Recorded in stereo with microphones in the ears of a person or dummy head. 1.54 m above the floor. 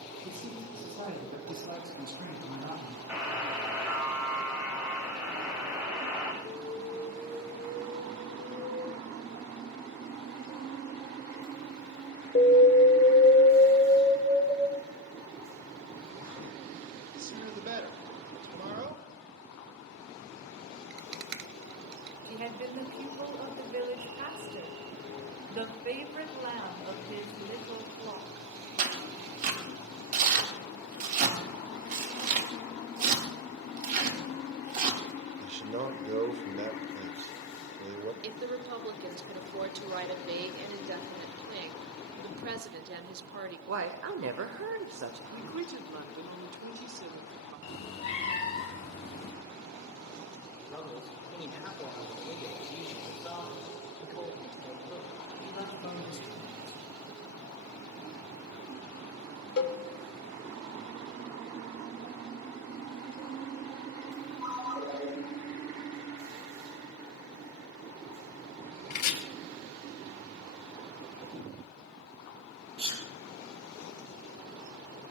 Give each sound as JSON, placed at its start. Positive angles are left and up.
{"t": 0.2, "sound": "a man speaking", "side_deg": -35, "distance_m": 3.5}
{"t": 3.1, "sound": "a buzzer", "side_deg": -10, "distance_m": 4.0}
{"t": 6.4, "sound": "an alarm", "side_deg": -40, "distance_m": 5.5}
{"t": 12.3, "sound": "an alarm", "side_deg": 40, "distance_m": 1.5}
{"t": 17.1, "sound": "a woman speaking", "side_deg": -40, "distance_m": 1.2}
{"t": 20.9, "sound": "a rattle", "side_deg": -55, "distance_m": 0.8}
{"t": 22.2, "sound": "a woman speaking", "side_deg": -40, "distance_m": 1.0}
{"t": 28.8, "sound": "tearing paper", "side_deg": -40, "distance_m": 1.4}
{"t": 35.4, "sound": "a man speaking", "side_deg": -30, "distance_m": 0.9}
{"t": 38.2, "sound": "a woman speaking", "side_deg": -45, "distance_m": 0.8}
{"t": 43.7, "sound": "a woman speaking", "side_deg": -65, "distance_m": 0.6}
{"t": 45.3, "sound": "a woman speaking", "side_deg": -80, "distance_m": 0.9}
{"t": 47.7, "sound": "a cat meowing", "side_deg": 45, "distance_m": 2.0}
{"t": 50.7, "sound": "a man speaking", "side_deg": 5, "distance_m": 1.4}
{"t": 55.4, "sound": "a woman speaking", "side_deg": 50, "distance_m": 2.5}
{"t": 59.6, "sound": "a cowbell", "side_deg": 50, "distance_m": 0.8}
{"t": 64.4, "sound": "a ringtone", "side_deg": -25, "distance_m": 3.5}
{"t": 68.9, "sound": "chopping", "side_deg": 50, "distance_m": 2.5}
{"t": 72.8, "sound": "a sneeze", "side_deg": -25, "distance_m": 1.6}